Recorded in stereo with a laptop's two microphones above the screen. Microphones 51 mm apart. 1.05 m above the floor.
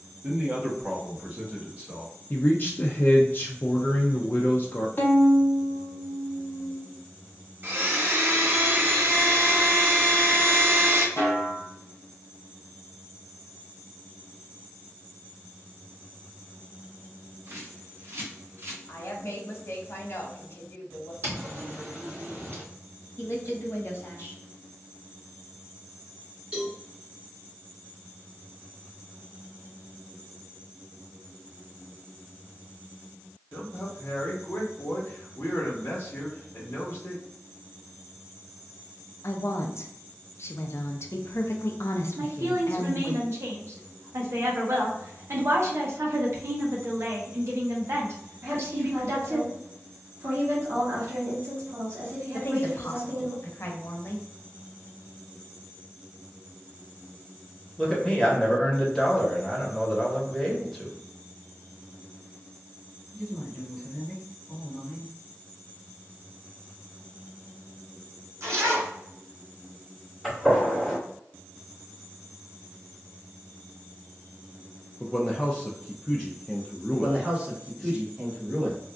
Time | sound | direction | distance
0.2 | a man speaking | 35° right (ahead or behind) | 0.9 m
2.3 | a man speaking | 45° left (ahead or behind) | 0.5 m
5.0 | a violin | 45° left (ahead or behind) | 0.9 m
7.6 | a blender | 40° right (ahead or behind) | 1.0 m
11.2 | a snare drum | 55° left (ahead or behind) | 1.3 m
17.5 | a bird | 55° right (ahead or behind) | 0.9 m
18.9 | a woman speaking | 60° left (ahead or behind) | 1.3 m
21.2 | footsteps | 45° right (ahead or behind) | 1.8 m
23.2 | a woman speaking | 60° left (ahead or behind) | 1.4 m
26.5 | a cowbell | 25° right (ahead or behind) | 1.5 m
33.5 | a man speaking | 50° left (ahead or behind) | 1.0 m
39.2 | a woman speaking | 60° left (ahead or behind) | 0.5 m
42.2 | a woman speaking | 65° right (ahead or behind) | 0.8 m
48.4 | a woman speaking | 60° right (ahead or behind) | 1.8 m
52.3 | a woman speaking | 55° left (ahead or behind) | 0.9 m
57.8 | a man speaking | 5° left (ahead or behind) | 0.8 m
63.1 | a man speaking | 15° right (ahead or behind) | 1.0 m
68.4 | a zipper | 60° right (ahead or behind) | 1.9 m
70.2 | a gunshot | 5° right (ahead or behind) | 1.8 m
75.0 | a man speaking | 10° left (ahead or behind) | 0.6 m
76.9 | a man speaking | 25° right (ahead or behind) | 1.0 m